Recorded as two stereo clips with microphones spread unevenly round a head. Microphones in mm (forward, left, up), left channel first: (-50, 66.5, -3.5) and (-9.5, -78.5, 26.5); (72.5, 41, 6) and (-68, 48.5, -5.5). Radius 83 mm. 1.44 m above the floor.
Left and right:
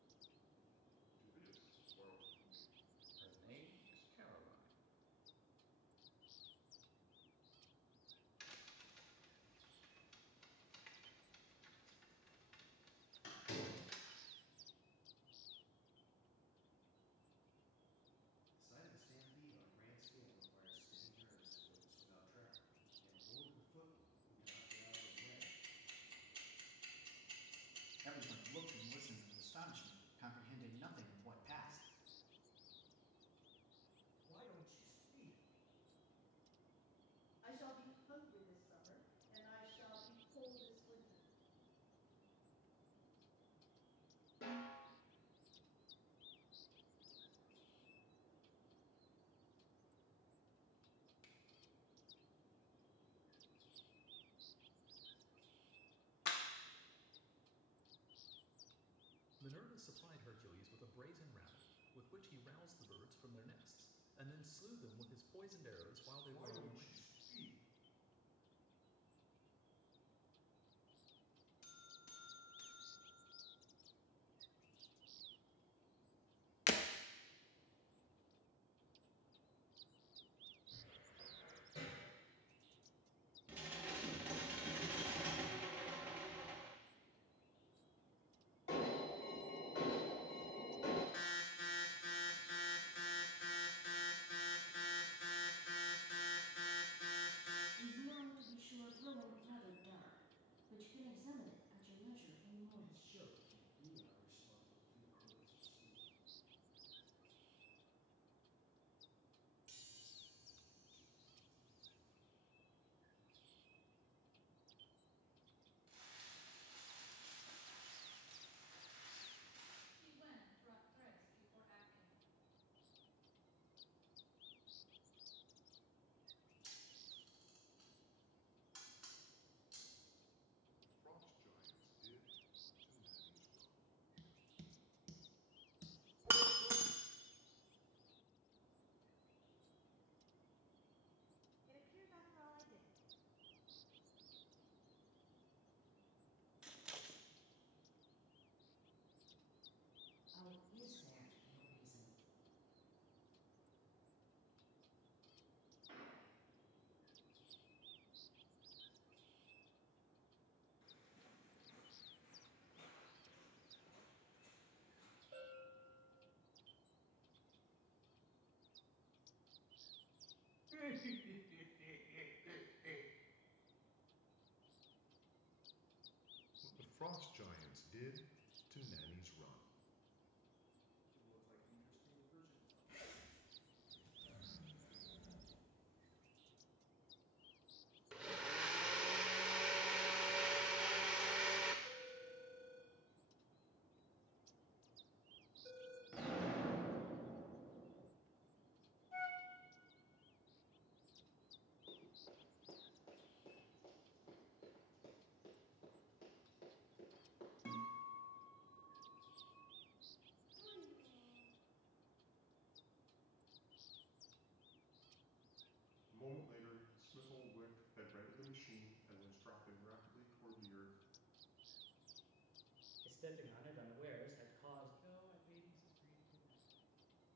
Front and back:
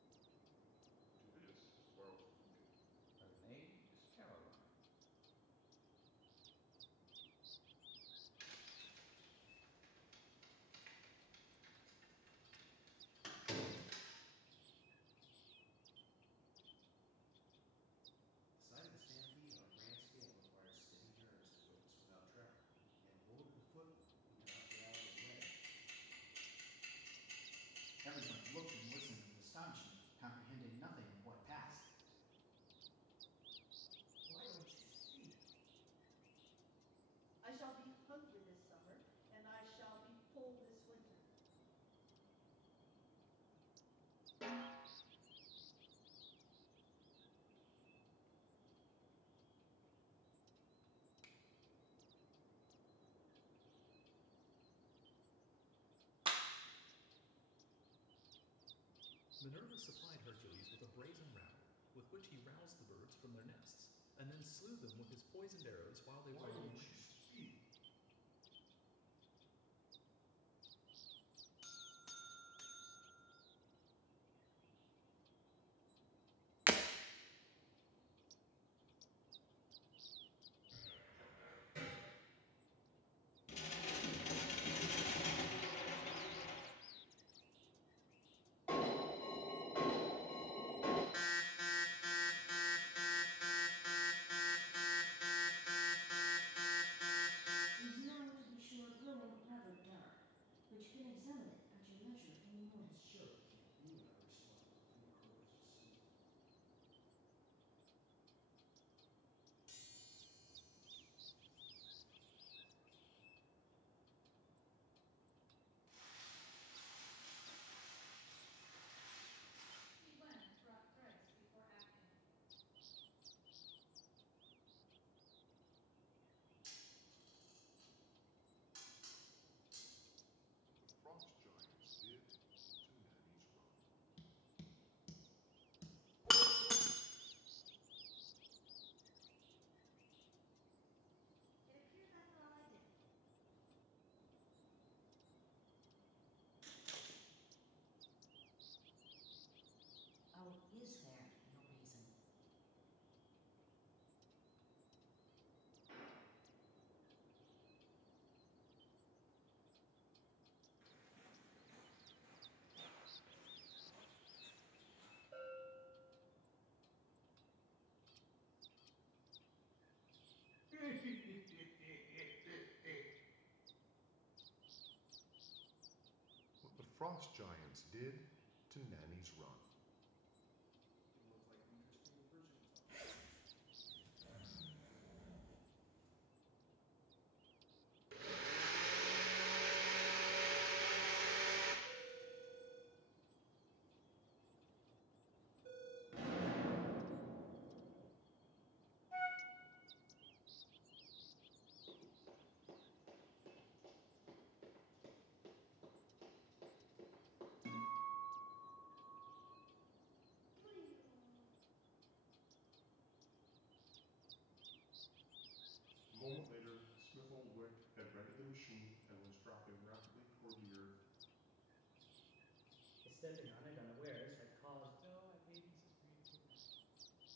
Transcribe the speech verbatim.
Julius swirls with me. Her name is Caroline. The site of a stampede on a grand scale requires steady nerves and wits without travel, and a bullet in the foot who cannot drive a wedge. Everyone looked and listened with astonishment, comprehending nothing of what passed. Why don't you speak? I shall be hungry this summer, and I shall be cold this winter. Minerva supplied Hercules with a brazen rattle, with which he roused the birds from their nests, and then slew them with his poisoned arrows while they were on the wing. Why don't you speak? But you can examine it at your leisure any moment. The sheriff can't be our responsible three quarters at sea. She went and brought threats before acting. The frost giants hid, the two nannies wrote. It appears after all I did. Oh, is there no reason? What the frost giants did to Nanny's Run. You look like interesting virgin flowers. A moment later, Smith Oldwick had readied the machine and was dropping rapidly toward the earth. Stepping on it unawares had caused... No, Aunt Davies is free to kidnap.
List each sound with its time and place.
1.2 s a man speaking: 100° left, 2.5 m
3.2 s a man speaking: 80° right, 1.3 m
8.4 s a crack: 160° right, 0.9 m
13.2 s a door slam: 90° left, 3 m
18.6 s a man speaking: 140° left, 3.5 m
24.5 s ticking: 130° right, 1.4 m
28.0 s a man speaking: 120° right, 1.7 m
34.3 s a man speaking: 170° left, 2.5 m
37.4 s a woman speaking: 130° left, 2.5 m
44.4 s a snare drum: 85° left, 3.5 m
51.2 s a finger snap: 40° left, 0.7 m
56.2 s a clap: 120° left, 0.8 m
59.4 s a man speaking: 20° left, 0.7 m
66.3 s a man speaking: 135° left, 2.5 m
71.6 s a buzzer: 80° left, 0.7 m
76.7 s breaking glass: 100° left, 0.5 m
80.7 s a cupboard door: 155° left, 3.5 m
83.5 s dishes clattering: 5° right, 0.6 m
88.7 s an alarm: 75° left, 1.9 m
91.1 s an alarm: 95° left, 2 m
97.8 s a woman speaking: 130° right, 2.5 m
102.8 s a man speaking: 150° right, 3 m
109.7 s a chime: 55° right, 1.2 m
115.9 s crumpling: 130° right, 2 m
119.9 s a woman speaking: 110° right, 2.5 m
126.6 s a camera shutter: 155° right, 2.5 m
130.7 s a man speaking: 110° left, 1.3 m
134.2 s tapping: 45° right, 0.7 m
136.2 s breaking glass: 75° right, 0.5 m
141.7 s a woman speaking: 155° right, 0.8 m
146.6 s scissors: 160° right, 0.6 m
150.3 s a woman speaking: 80° left, 3 m
155.9 s an explosion: 130° right, 3 m
160.8 s footsteps: 115° left, 1.4 m; by 165.2 s 125° left, 3.5 m
165.3 s a bell: 100° right, 3 m
170.7 s laughter: 155° right, 1.9 m
176.6 s a man speaking: 110° left, 0.8 m
181.1 s a man speaking: 135° left, 2.5 m
182.9 s a zipper: 125° left, 1.6 m
188.1 s a blender: 165° right, 0.8 m
191.8 s a phone ringing: 155° right, 1.2 m
196.1 s an explosion: 170° right, 1.7 m
199.1 s a flute: 65° left, 1.6 m
201.9 s running footsteps: 175° right, 4 m; by 207.6 s 130° left, 4.5 m
207.7 s a guitar: straight behind, 1.9 m
210.6 s a child speaking: 140° right, 2.5 m
216.1 s a man speaking: 175° left, 4 m
223.1 s a man speaking: 115° right, 1.1 m
225.0 s a woman speaking: 130° left, 1.4 m